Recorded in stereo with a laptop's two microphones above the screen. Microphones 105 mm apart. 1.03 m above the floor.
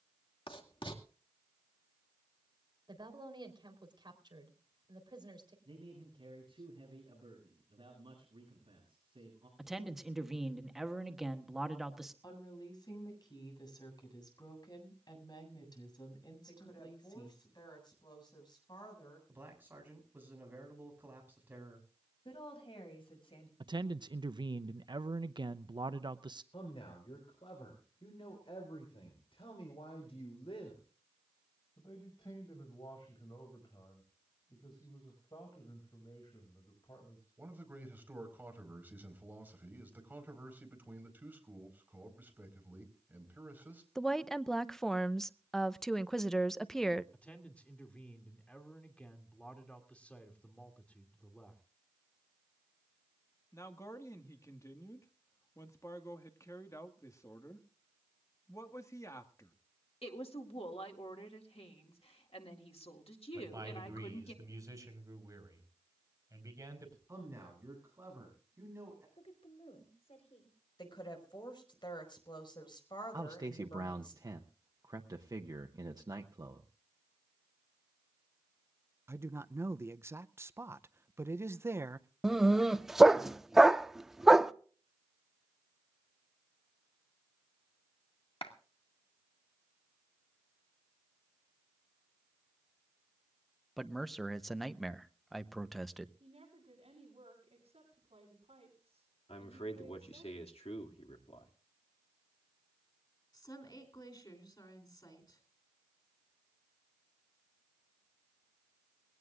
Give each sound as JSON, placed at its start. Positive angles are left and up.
{"t": 0.5, "sound": "writing", "side_deg": 50, "distance_m": 2.0}
{"t": 2.9, "sound": "a woman speaking", "side_deg": -45, "distance_m": 4.0}
{"t": 5.7, "sound": "a man speaking", "side_deg": -50, "distance_m": 9.0}
{"t": 9.6, "sound": "a man speaking", "side_deg": -5, "distance_m": 1.0}
{"t": 12.2, "sound": "a woman speaking", "side_deg": 40, "distance_m": 8.0}
{"t": 16.5, "sound": "a woman speaking", "side_deg": 45, "distance_m": 6.5}
{"t": 19.3, "sound": "a man speaking", "side_deg": -20, "distance_m": 9.5}
{"t": 22.2, "sound": "a woman speaking", "side_deg": 55, "distance_m": 7.0}
{"t": 23.6, "sound": "a man speaking", "side_deg": -45, "distance_m": 0.6}
{"t": 26.5, "sound": "a man speaking", "side_deg": 60, "distance_m": 4.5}
{"t": 31.8, "sound": "a man speaking", "side_deg": 45, "distance_m": 6.0}
{"t": 37.4, "sound": "a man speaking", "side_deg": -15, "distance_m": 4.5}
{"t": 44.0, "sound": "a woman speaking", "side_deg": 5, "distance_m": 0.7}
{"t": 47.1, "sound": "a man speaking", "side_deg": 10, "distance_m": 2.5}
{"t": 53.5, "sound": "a man speaking", "side_deg": 30, "distance_m": 1.8}
{"t": 60.0, "sound": "a woman speaking", "side_deg": 65, "distance_m": 2.0}
{"t": 63.3, "sound": "a man speaking", "side_deg": -30, "distance_m": 5.0}
{"t": 67.1, "sound": "a man speaking", "side_deg": -25, "distance_m": 9.5}
{"t": 69.2, "sound": "a woman speaking", "side_deg": 80, "distance_m": 4.0}
{"t": 70.8, "sound": "a woman speaking", "side_deg": 45, "distance_m": 5.0}
{"t": 73.1, "sound": "a man speaking", "side_deg": -40, "distance_m": 0.7}
{"t": 79.1, "sound": "a woman speaking", "side_deg": -25, "distance_m": 0.6}
{"t": 82.2, "sound": "a dog barking", "side_deg": -5, "distance_m": 0.5}
{"t": 88.4, "sound": "a clap", "side_deg": 60, "distance_m": 2.0}
{"t": 93.8, "sound": "a man speaking", "side_deg": 0, "distance_m": 0.7}
{"t": 96.2, "sound": "a woman speaking", "side_deg": -65, "distance_m": 9.0}
{"t": 99.3, "sound": "a man speaking", "side_deg": 70, "distance_m": 2.5}
{"t": 103.3, "sound": "a woman speaking", "side_deg": 45, "distance_m": 3.0}